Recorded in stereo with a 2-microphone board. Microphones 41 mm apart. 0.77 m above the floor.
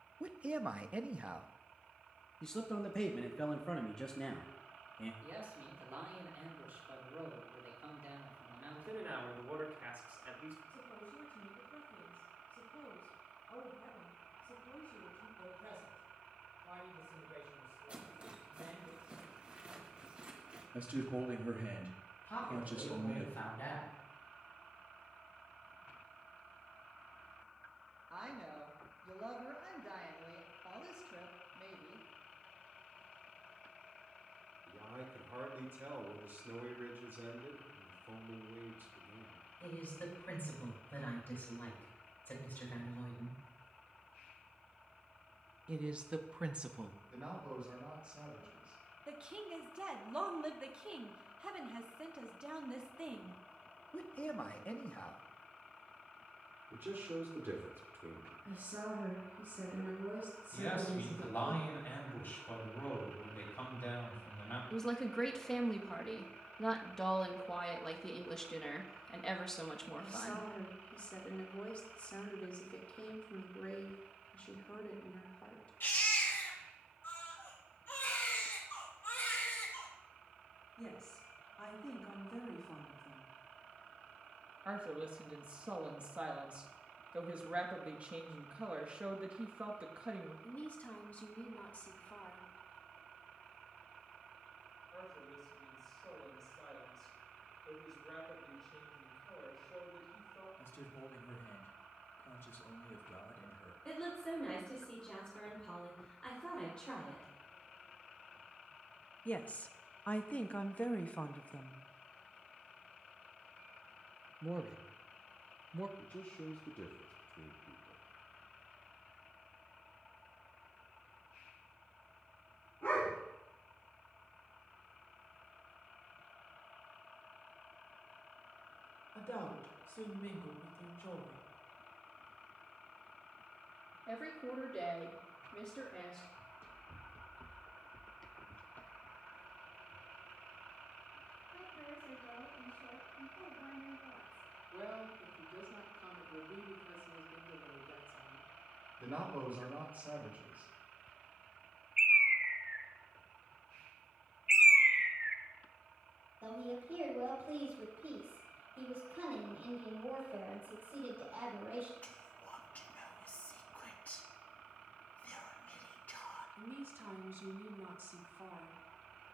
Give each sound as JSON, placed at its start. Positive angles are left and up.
{"t": 0.2, "sound": "a man speaking", "side_deg": -30, "distance_m": 0.5}
{"t": 2.4, "sound": "a man speaking", "side_deg": 15, "distance_m": 0.8}
{"t": 5.2, "sound": "a man speaking", "side_deg": -55, "distance_m": 2.0}
{"t": 8.7, "sound": "a man speaking", "side_deg": -50, "distance_m": 3.0}
{"t": 10.7, "sound": "a woman speaking", "side_deg": 55, "distance_m": 5.0}
{"t": 15.4, "sound": "a man speaking", "side_deg": -85, "distance_m": 4.0}
{"t": 17.9, "sound": "a rattle", "side_deg": -30, "distance_m": 1.3}
{"t": 20.7, "sound": "a man speaking", "side_deg": -40, "distance_m": 1.4}
{"t": 22.2, "sound": "a man speaking", "side_deg": 75, "distance_m": 4.0}
{"t": 28.1, "sound": "a woman speaking", "side_deg": -20, "distance_m": 1.1}
{"t": 34.7, "sound": "a man speaking", "side_deg": -65, "distance_m": 2.5}
{"t": 39.6, "sound": "a woman speaking", "side_deg": 60, "distance_m": 4.0}
{"t": 45.7, "sound": "a woman speaking", "side_deg": -30, "distance_m": 0.7}
{"t": 47.1, "sound": "a man speaking", "side_deg": -30, "distance_m": 5.0}
{"t": 49.1, "sound": "a woman speaking", "side_deg": -25, "distance_m": 1.1}
{"t": 53.9, "sound": "a man speaking", "side_deg": 35, "distance_m": 0.9}
{"t": 56.7, "sound": "a man speaking", "side_deg": -65, "distance_m": 2.5}
{"t": 58.4, "sound": "a woman speaking", "side_deg": -65, "distance_m": 4.0}
{"t": 60.5, "sound": "a man speaking", "side_deg": 55, "distance_m": 3.5}
{"t": 64.7, "sound": "a woman speaking", "side_deg": 15, "distance_m": 0.9}
{"t": 70.0, "sound": "a woman speaking", "side_deg": 35, "distance_m": 1.7}
{"t": 75.8, "sound": "a baby crying", "side_deg": 70, "distance_m": 2.5}
{"t": 80.8, "sound": "a woman speaking", "side_deg": 30, "distance_m": 1.8}
{"t": 84.7, "sound": "a woman speaking", "side_deg": -35, "distance_m": 1.0}
{"t": 90.4, "sound": "a woman speaking", "side_deg": 40, "distance_m": 1.3}
{"t": 94.9, "sound": "a woman speaking", "side_deg": 10, "distance_m": 4.0}
{"t": 100.6, "sound": "a man speaking", "side_deg": 70, "distance_m": 1.2}
{"t": 103.8, "sound": "a woman speaking", "side_deg": 25, "distance_m": 2.5}
{"t": 109.2, "sound": "a woman speaking", "side_deg": 35, "distance_m": 0.6}
{"t": 114.4, "sound": "a man speaking", "side_deg": -15, "distance_m": 0.6}
{"t": 116.0, "sound": "a man speaking", "side_deg": 45, "distance_m": 0.8}
{"t": 122.8, "sound": "a dog barking", "side_deg": 60, "distance_m": 3.5}
{"t": 129.2, "sound": "a woman speaking", "side_deg": 75, "distance_m": 2.0}
{"t": 134.1, "sound": "a woman speaking", "side_deg": 35, "distance_m": 1.5}
{"t": 136.4, "sound": "running footsteps", "side_deg": -65, "distance_m": 2.5}
{"t": 141.5, "sound": "a woman speaking", "side_deg": 75, "distance_m": 4.0}
{"t": 144.7, "sound": "a woman speaking", "side_deg": -55, "distance_m": 2.0}
{"t": 149.0, "sound": "a man speaking", "side_deg": -45, "distance_m": 3.5}
{"t": 152.0, "sound": "a bird", "side_deg": -20, "distance_m": 0.8}
{"t": 156.4, "sound": "a woman speaking", "side_deg": -60, "distance_m": 5.0}
{"t": 162.0, "sound": "whispering", "side_deg": 40, "distance_m": 1.2}
{"t": 166.6, "sound": "a woman speaking", "side_deg": -70, "distance_m": 1.6}